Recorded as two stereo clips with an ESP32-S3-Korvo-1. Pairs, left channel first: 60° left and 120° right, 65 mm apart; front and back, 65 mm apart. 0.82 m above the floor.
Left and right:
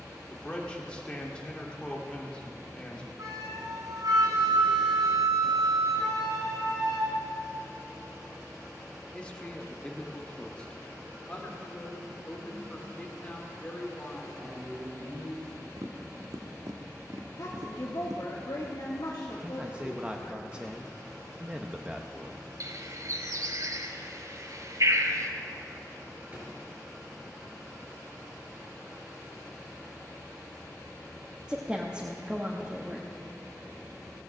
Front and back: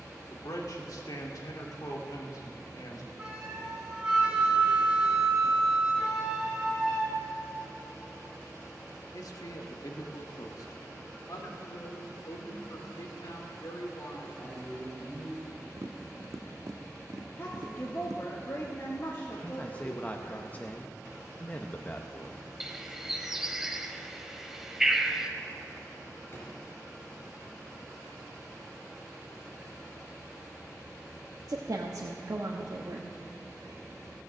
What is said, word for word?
The bread should stand ten or twelve minutes in the pans. History of the biblical coast. Buckner opened for Midtown very wide and have to give over a great and much. I'd say what I've got to say. Men of the bad world. Sit down, sir. Go on with your work.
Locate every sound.
0.3 s a man speaking: 15° right, 2 m
3.2 s a flute: 100° right, 3.5 m
9.1 s a man speaking: 15° right, 1.2 m
11.2 s a woman speaking: 5° right, 2.5 m
14.4 s a man speaking: 80° right, 5 m
15.8 s tapping: 145° right, 0.9 m
17.4 s a woman speaking: 45° left, 1.6 m
19.4 s a man speaking: 55° right, 0.6 m
22.6 s a bird: 95° right, 1.0 m
26.3 s a drawer: 55° right, 5.5 m
31.5 s a woman speaking: 165° left, 0.9 m